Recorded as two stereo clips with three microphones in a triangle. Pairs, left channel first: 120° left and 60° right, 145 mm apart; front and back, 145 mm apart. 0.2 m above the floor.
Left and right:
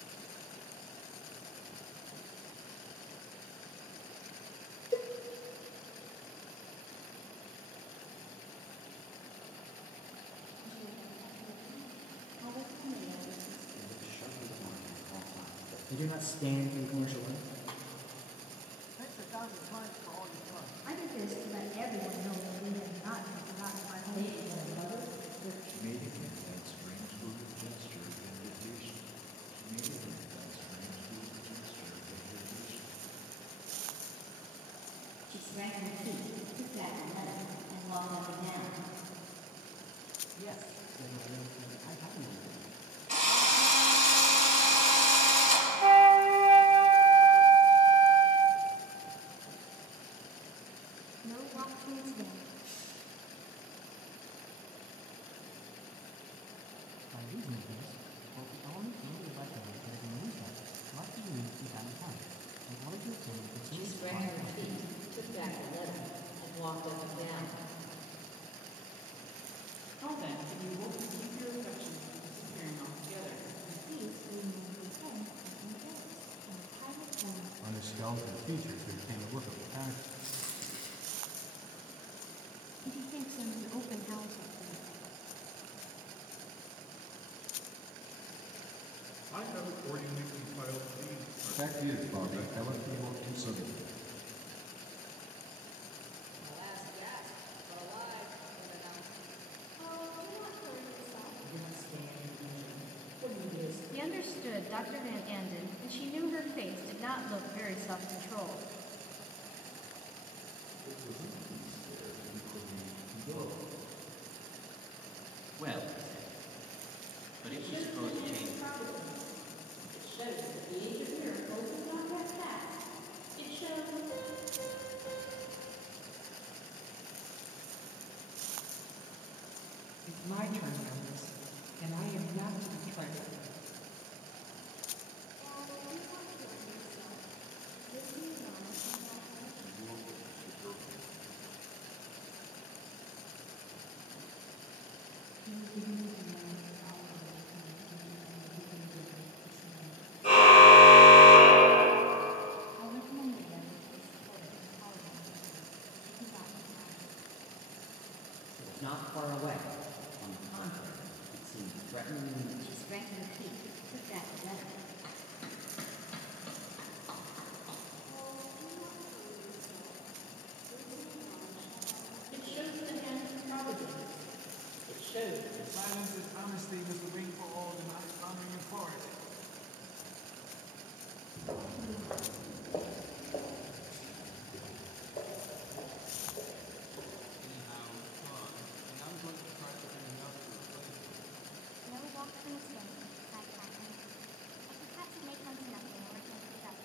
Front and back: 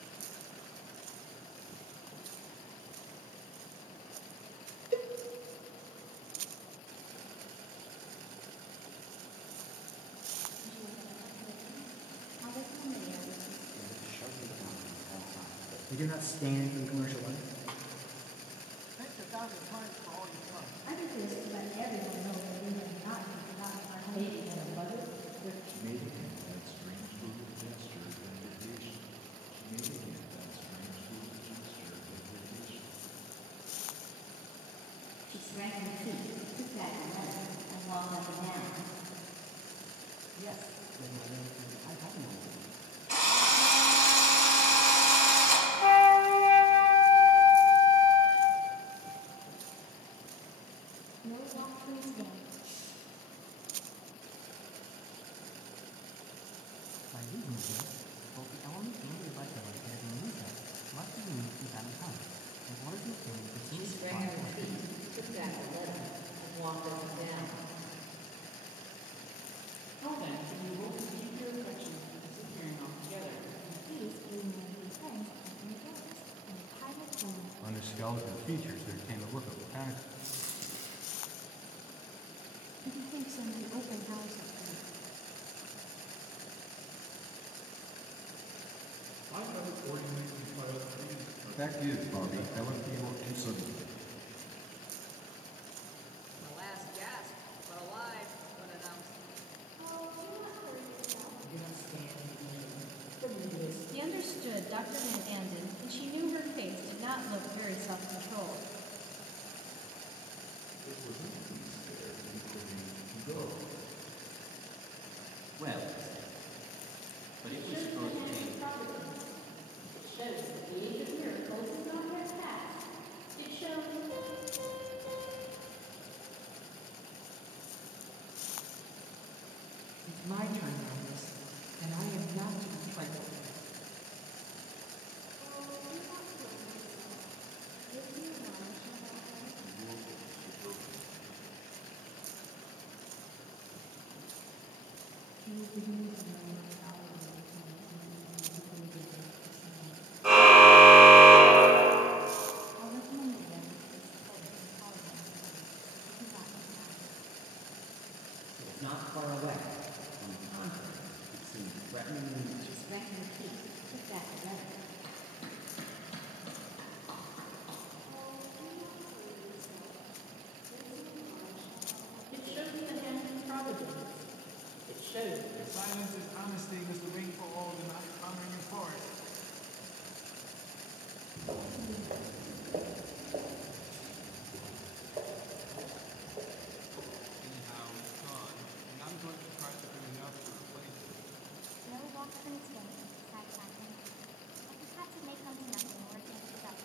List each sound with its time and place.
4.9 s a cowbell: 175° right, 0.9 m
10.6 s a woman speaking: 90° left, 5.5 m
12.4 s a woman speaking: 5° right, 3.5 m
13.8 s a man speaking: 85° left, 3.5 m
15.9 s a man speaking: 75° left, 2.0 m
17.7 s a snare drum: 110° left, 1.9 m
19.0 s a man speaking: 130° left, 1.1 m
20.9 s a woman speaking: 25° left, 2 m
24.1 s a woman speaking: 75° left, 4 m
25.6 s a man speaking: 115° left, 3.5 m
29.5 s a man speaking: 20° left, 5 m
35.3 s a woman speaking: 30° right, 4.5 m
40.4 s a woman speaking: 150° left, 1.8 m
43.1 s a drill: 30° right, 5 m
45.8 s a flute: 30° right, 0.6 m
51.2 s a woman speaking: 10° left, 1.6 m
52.6 s a hiss: 130° left, 4.5 m
57.1 s a man speaking: 55° right, 1.1 m
63.7 s a woman speaking: 155° left, 6 m
70.0 s a woman speaking: 40° left, 6 m
73.9 s a woman speaking: 45° right, 2 m
77.6 s a man speaking: 70° right, 1.2 m
80.2 s a crack: 135° left, 3 m
82.8 s a woman speaking: 175° right, 1.0 m
89.3 s a man speaking: 170° right, 2.5 m
91.6 s a man speaking: 50° right, 1.7 m
96.3 s a woman speaking: 90° right, 2.0 m
99.8 s a woman speaking: 155° left, 5.5 m
101.4 s a man speaking: 10° right, 7 m
103.9 s a woman speaking: 165° right, 1.3 m
110.8 s a man speaking: 5° right, 6.5 m
115.6 s a man speaking: 135° right, 1.9 m
117.5 s a woman speaking: 65° left, 6.5 m
124.1 s a piano: 50° left, 6.5 m
130.1 s a woman speaking: 130° left, 2.5 m
135.4 s a woman speaking: 105° left, 6 m
139.6 s a man speaking: 165° right, 1.5 m
145.4 s a woman speaking: 65° left, 2.5 m
150.2 s a car horn: 95° left, 5.5 m
152.8 s a woman speaking: 145° left, 1.4 m
158.6 s a man speaking: 150° left, 2 m
162.6 s a woman speaking: 125° left, 3 m
165.0 s a clap: 40° left, 5.5 m
168.1 s a woman speaking: 145° left, 6.5 m
172.3 s a woman speaking: 110° left, 6.5 m
175.6 s a man speaking: 30° right, 1.7 m
181.4 s footsteps: 120° right, 1.5 m; by 187.2 s 125° left, 5.5 m
187.4 s a man speaking: 110° left, 1.8 m
191.9 s a woman speaking: 125° right, 1.1 m